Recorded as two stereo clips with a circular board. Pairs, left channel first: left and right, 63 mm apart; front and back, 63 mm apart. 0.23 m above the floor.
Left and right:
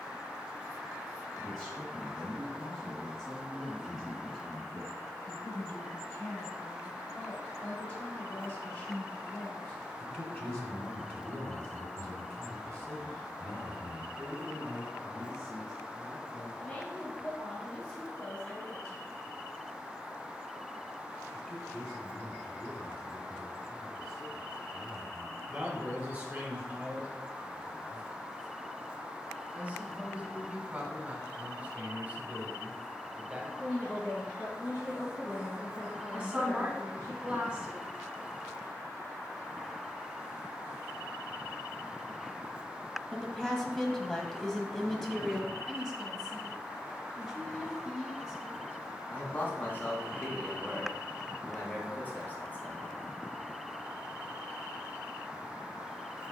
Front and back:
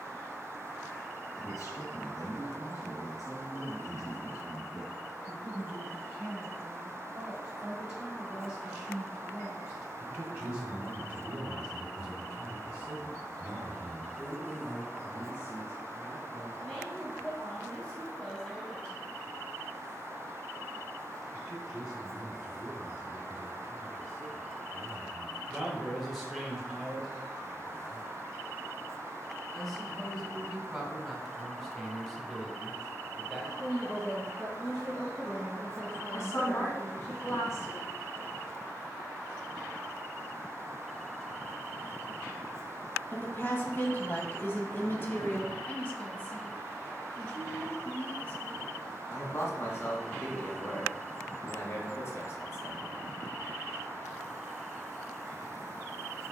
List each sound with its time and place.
1.4 s a man speaking: straight ahead, 2.5 m
5.3 s a woman speaking: 120° left, 1.9 m
10.0 s a man speaking: 120° left, 1.3 m
14.2 s a man speaking: 20° right, 1.8 m
16.6 s a woman speaking: 55° left, 1.6 m
21.3 s a man speaking: 135° left, 1.1 m
25.5 s a man speaking: 100° right, 1.2 m
29.5 s a man speaking: 95° right, 1.3 m
33.6 s a woman speaking: 50° left, 2.5 m
36.1 s a woman speaking: 20° right, 1.7 m
43.1 s a woman speaking: 15° left, 1.1 m
45.7 s a woman speaking: 20° right, 1.0 m
49.1 s a man speaking: 35° left, 1.8 m